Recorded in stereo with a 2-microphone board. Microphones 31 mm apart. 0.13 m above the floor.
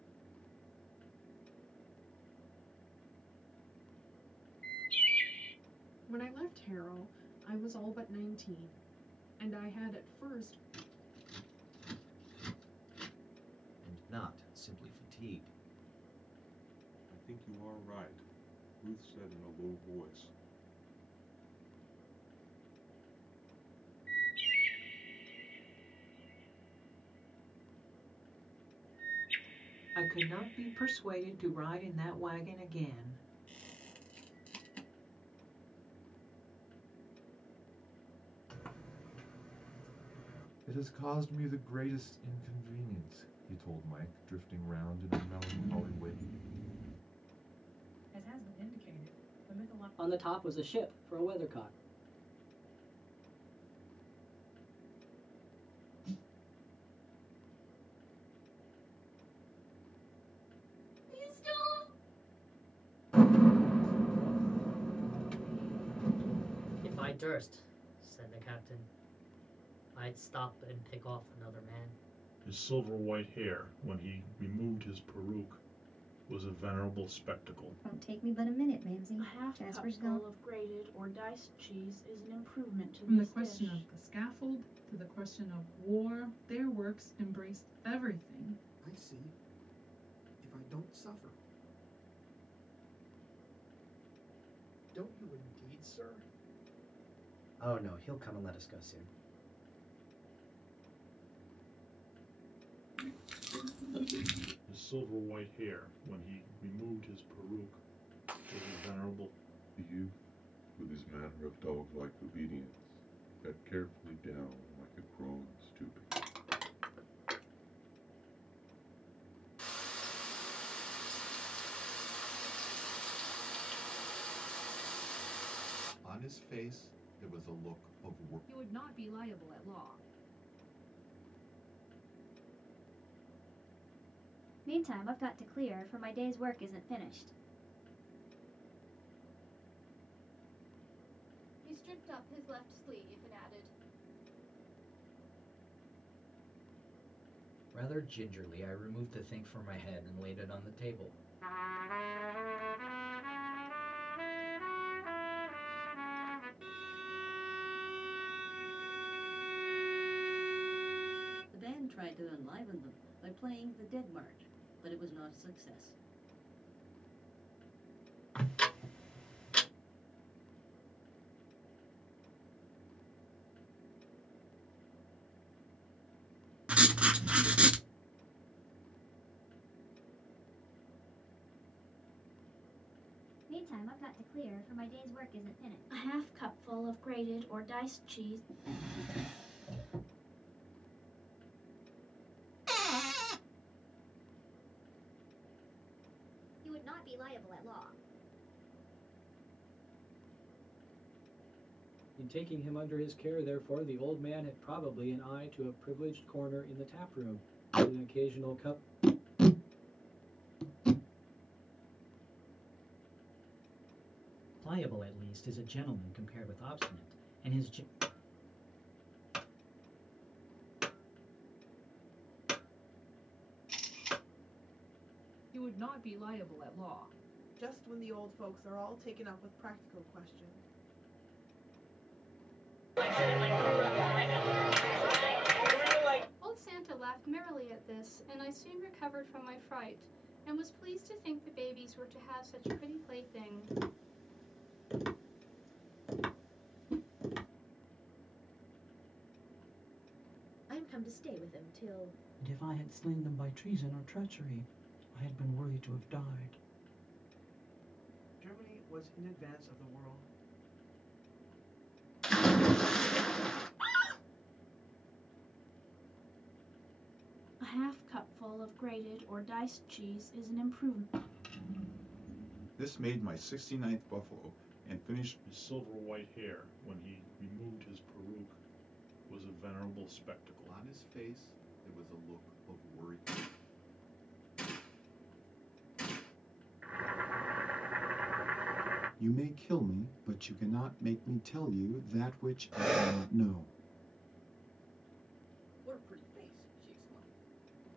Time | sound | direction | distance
4.6 | a bird | 50° left (ahead or behind) | 1.5 m
6.1 | a woman speaking | 35° left (ahead or behind) | 1.8 m
10.7 | scissors | 30° left (ahead or behind) | 2.5 m
13.8 | a man speaking | 5° right (ahead or behind) | 1.4 m
17.1 | a man speaking | 35° left (ahead or behind) | 1.8 m
24.1 | a bird | 45° left (ahead or behind) | 2.5 m
29.9 | a woman speaking | 5° right (ahead or behind) | 1.3 m
33.5 | a squeak | 45° left (ahead or behind) | 1.4 m
38.5 | a sliding door | 35° left (ahead or behind) | 1.5 m
40.7 | a man speaking | 20° left (ahead or behind) | 1.4 m
45.1 | a drawer | 15° left (ahead or behind) | 0.5 m
48.1 | a woman speaking | 40° right (ahead or behind) | 2 m
50.0 | a man speaking | 15° right (ahead or behind) | 1.3 m
56.0 | a snare drum | 20° right (ahead or behind) | 1.6 m
61.1 | crying | 55° left (ahead or behind) | 1.6 m
63.1 | a door slam | 25° left (ahead or behind) | 1.2 m
66.8 | a man speaking | 40° left (ahead or behind) | 1.5 m
72.5 | a man speaking | 50° right (ahead or behind) | 1.9 m
77.8 | a woman speaking | 30° left (ahead or behind) | 2 m
79.2 | a woman speaking | 40° right (ahead or behind) | 1.8 m
83.1 | a woman speaking | 25° right (ahead or behind) | 2 m
88.8 | a man speaking | 20° right (ahead or behind) | 1.8 m
94.9 | a man speaking | 25° left (ahead or behind) | 2 m
97.6 | a man speaking | 30° left (ahead or behind) | 1.6 m
103.0 | crushing | 10° right (ahead or behind) | 0.7 m
104.7 | a man speaking | 40° right (ahead or behind) | 1.6 m
108.3 | a crack | 65° right (ahead or behind) | 0.8 m
109.8 | a man speaking | 45° left (ahead or behind) | 2.5 m
116.1 | crushing | 25° right (ahead or behind) | 1.2 m
119.6 | frying | 35° left (ahead or behind) | 1.2 m
126.0 | a man speaking | 15° left (ahead or behind) | 2 m
128.5 | a woman speaking | 10° left (ahead or behind) | 1.2 m
134.7 | a woman speaking | 20° right (ahead or behind) | 1.1 m
141.6 | a woman speaking | 45° right (ahead or behind) | 1.8 m
147.7 | a man speaking | 35° left (ahead or behind) | 1.6 m
151.4 | a trumpet | 15° left (ahead or behind) | 0.8 m
156.6 | a violin | 30° right (ahead or behind) | 0.6 m
161.5 | a woman speaking | 30° right (ahead or behind) | 1.3 m
168.3 | ticking | 35° left (ahead or behind) | 1.3 m
176.7 | writing | 45° right (ahead or behind) | 0.6 m
183.5 | a woman speaking | 30° left (ahead or behind) | 1.2 m
185.9 | a woman speaking | 15° right (ahead or behind) | 2.0 m
188.5 | a drawer | 20° right (ahead or behind) | 1.1 m
192.7 | a cupboard door | 5° right (ahead or behind) | 0.6 m
196.6 | a woman speaking | centre (ahead or behind) | 1.5 m
202.2 | a man speaking | 20° left (ahead or behind) | 1.8 m
207.7 | tape being pulled | 25° left (ahead or behind) | 0.5 m
214.6 | a man speaking | 30° left (ahead or behind) | 1.8 m
216.8 | a clunk | 25° right (ahead or behind) | 1.7 m
223.7 | a camera shutter | 25° left (ahead or behind) | 1.7 m
225.5 | a woman speaking | centre (ahead or behind) | 1.3 m
227.6 | a woman speaking | 25° right (ahead or behind) | 1.6 m
233.0 | a clap | 25° right (ahead or behind) | 1.6 m
236.4 | a woman speaking | 5° right (ahead or behind) | 1.6 m
242.7 | tapping | 5° right (ahead or behind) | 1.3 m
246.9 | a whoosh | 65° right (ahead or behind) | 1.4 m
250.7 | a woman speaking | 15° left (ahead or behind) | 1.8 m
252.4 | a woman speaking | 15° left (ahead or behind) | 1.9 m
258.4 | a man speaking | 5° left (ahead or behind) | 1.7 m
262.2 | a splash | 20° left (ahead or behind) | 0.8 m
263.8 | a scream | 35° left (ahead or behind) | 1.6 m
267.6 | a woman speaking | 10° right (ahead or behind) | 1.1 m
271.1 | a drawer | 30° left (ahead or behind) | 0.7 m
272.8 | a man speaking | 15° right (ahead or behind) | 1.1 m
275.4 | a man speaking | 20° right (ahead or behind) | 1.4 m
280.7 | a man speaking | 30° right (ahead or behind) | 1.4 m
283.3 | a gunshot | 30° left (ahead or behind) | 2 m
286.8 | boiling | 55° right (ahead or behind) | 1.0 m
289.2 | a man speaking | 15° left (ahead or behind) | 1.1 m
292.7 | breathing | 30° right (ahead or behind) | 1.5 m
295.9 | a man speaking | 35° right (ahead or behind) | 1.3 m